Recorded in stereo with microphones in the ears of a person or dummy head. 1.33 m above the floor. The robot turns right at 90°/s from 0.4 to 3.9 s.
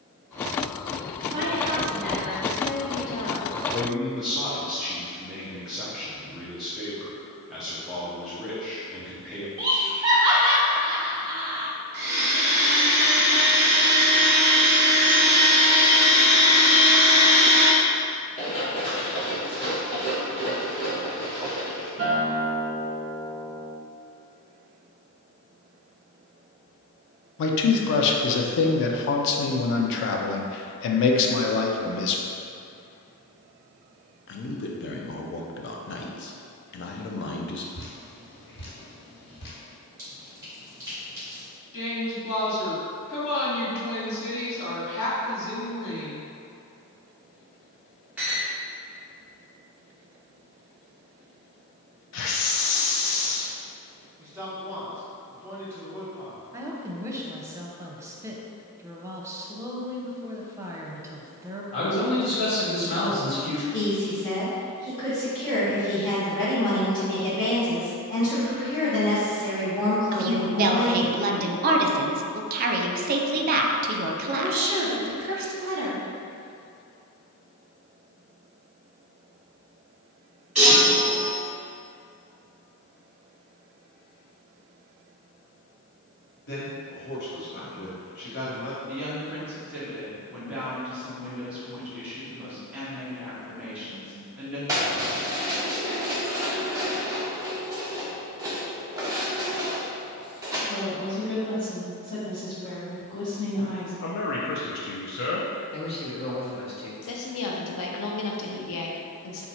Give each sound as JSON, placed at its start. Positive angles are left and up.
{"t": 1.2, "sound": "a woman speaking", "azimuth_deg": -70, "distance_m": 1.4}
{"t": 3.7, "sound": "a man speaking", "side_deg": 20, "distance_m": 0.7}
{"t": 9.6, "sound": "laughter", "side_deg": -20, "distance_m": 0.7}
{"t": 11.9, "sound": "a blender", "side_deg": -50, "distance_m": 0.9}
{"t": 18.4, "sound": "running footsteps", "side_deg": 30, "distance_m": 1.6}
{"t": 22.0, "sound": "a guitar", "side_deg": -30, "distance_m": 1.5}
{"t": 27.4, "sound": "a man speaking", "side_deg": 65, "distance_m": 0.6}
{"t": 34.3, "sound": "a man speaking", "side_deg": 50, "distance_m": 0.5}
{"t": 37.8, "sound": "dripping", "side_deg": 65, "distance_m": 1.7}
{"t": 40.0, "sound": "dripping", "side_deg": -15, "distance_m": 1.7}
{"t": 41.7, "sound": "a woman speaking", "side_deg": 75, "distance_m": 1.6}
{"t": 48.2, "sound": "a clink", "side_deg": -5, "distance_m": 1.1}
{"t": 52.1, "sound": "a hiss", "side_deg": 70, "distance_m": 0.6}
{"t": 54.2, "sound": "a man speaking", "side_deg": -15, "distance_m": 1.2}
{"t": 56.5, "sound": "a woman speaking", "side_deg": -15, "distance_m": 0.6}
{"t": 61.7, "sound": "a man speaking", "side_deg": 35, "distance_m": 1.5}
{"t": 63.7, "sound": "a woman speaking", "side_deg": 20, "distance_m": 1.7}
{"t": 70.1, "sound": "a woman speaking", "side_deg": -50, "distance_m": 0.5}
{"t": 74.3, "sound": "a woman speaking", "side_deg": -65, "distance_m": 1.0}
{"t": 80.5, "sound": "a chime", "side_deg": -5, "distance_m": 2.0}
{"t": 86.5, "sound": "a man speaking", "side_deg": 50, "distance_m": 1.1}
{"t": 88.9, "sound": "a woman speaking", "side_deg": -10, "distance_m": 0.9}
{"t": 94.7, "sound": "keys jangling", "side_deg": -15, "distance_m": 0.8}
{"t": 100.7, "sound": "a woman speaking", "side_deg": 25, "distance_m": 1.6}
{"t": 104.0, "sound": "a man speaking", "side_deg": 65, "distance_m": 0.6}
{"t": 105.7, "sound": "a man speaking", "side_deg": 30, "distance_m": 0.8}
{"t": 107.0, "sound": "a woman speaking", "side_deg": 80, "distance_m": 0.7}